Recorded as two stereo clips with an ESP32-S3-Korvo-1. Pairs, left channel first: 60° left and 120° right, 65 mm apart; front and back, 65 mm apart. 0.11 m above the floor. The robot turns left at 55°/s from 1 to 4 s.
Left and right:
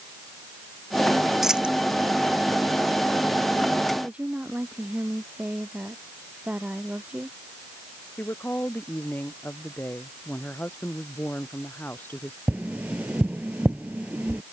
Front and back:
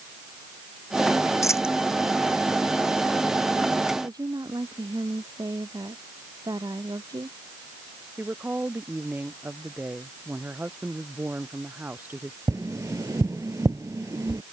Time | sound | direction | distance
1.4 | a dropped coin | 35° right | ?
4.0 | a woman speaking | 170° left | ?
8.2 | a woman speaking | 120° left | ?
12.5 | tapping | straight behind | ?